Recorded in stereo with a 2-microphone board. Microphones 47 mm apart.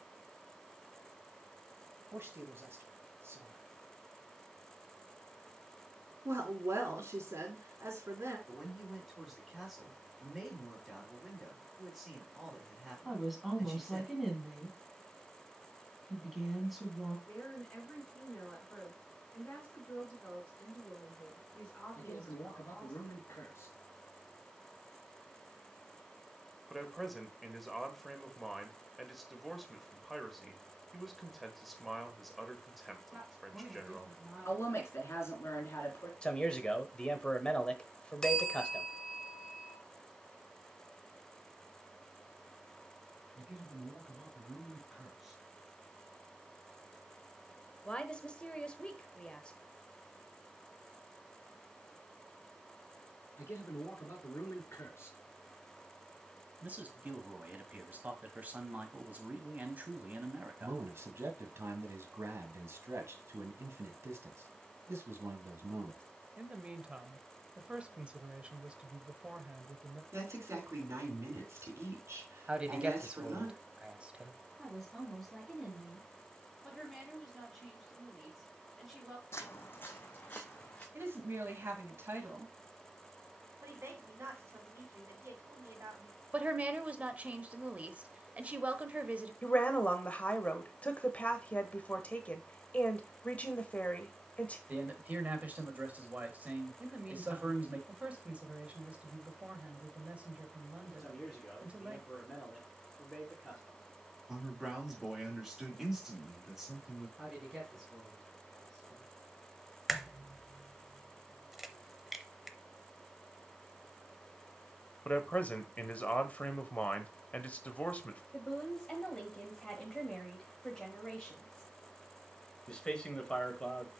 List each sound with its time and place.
2.1 s a man speaking: 55° right (ahead or behind), 2 m
6.2 s a woman speaking: 65° right (ahead or behind), 3 m
8.5 s a man speaking: 5° left (ahead or behind), 5 m
13.1 s a woman speaking: 5° right (ahead or behind), 2.5 m
17.3 s a woman speaking: 20° left (ahead or behind), 4.5 m
21.9 s a man speaking: 60° left (ahead or behind), 2.5 m
26.7 s a man speaking: centre (ahead or behind), 1.4 m
33.1 s a woman speaking: 5° right (ahead or behind), 3 m
34.5 s a woman speaking: 60° left (ahead or behind), 3 m
36.2 s a man speaking: 20° left (ahead or behind), 1.1 m
38.2 s a bell: 15° left (ahead or behind), 1.1 m
43.3 s a man speaking: centre (ahead or behind), 5.5 m
47.9 s a woman speaking: 20° left (ahead or behind), 1.0 m
53.4 s a man speaking: 55° left (ahead or behind), 5 m
56.6 s a man speaking: 35° right (ahead or behind), 1.8 m
60.6 s a man speaking: 60° right (ahead or behind), 1.7 m
66.4 s a woman speaking: 25° right (ahead or behind), 1.0 m
70.1 s a woman speaking: 65° right (ahead or behind), 4 m
72.5 s a man speaking: 20° right (ahead or behind), 1.3 m
74.6 s a woman speaking: 5° left (ahead or behind), 5.5 m
76.6 s a woman speaking: centre (ahead or behind), 5 m
79.3 s footsteps: 60° left (ahead or behind), 1.0 m; by 80.8 s 30° left (ahead or behind), 2.5 m
80.9 s a woman speaking: 55° right (ahead or behind), 1.8 m
83.6 s a woman speaking: 65° right (ahead or behind), 3 m
86.3 s a woman speaking: 30° right (ahead or behind), 1.0 m
89.4 s a woman speaking: 30° left (ahead or behind), 1.2 m
94.7 s a man speaking: 35° right (ahead or behind), 1.7 m
96.8 s a woman speaking: 25° right (ahead or behind), 1.7 m
101.0 s a man speaking: 5° left (ahead or behind), 4 m
104.3 s a man speaking: 5° right (ahead or behind), 4 m
107.2 s a man speaking: 5° left (ahead or behind), 2.5 m
109.9 s a crack: 5° right (ahead or behind), 0.8 m
115.0 s a man speaking: 30° left (ahead or behind), 1.0 m
118.3 s a woman speaking: 15° left (ahead or behind), 1.5 m
122.7 s a man speaking: 20° left (ahead or behind), 1.5 m